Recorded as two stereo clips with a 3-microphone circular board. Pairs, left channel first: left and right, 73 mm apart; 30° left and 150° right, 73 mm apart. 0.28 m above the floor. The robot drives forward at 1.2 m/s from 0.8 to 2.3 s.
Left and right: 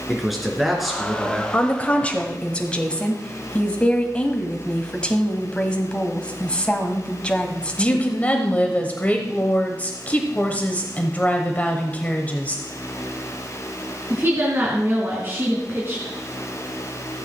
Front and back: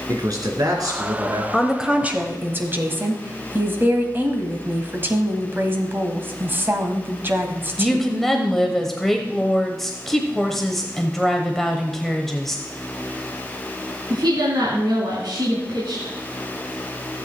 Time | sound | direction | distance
0.1 | a man speaking | straight behind | 3 m
1.5 | a woman speaking | 90° left | 0.9 m
7.8 | a woman speaking | 110° left | 1.0 m
14.1 | a woman speaking | 145° right | 3 m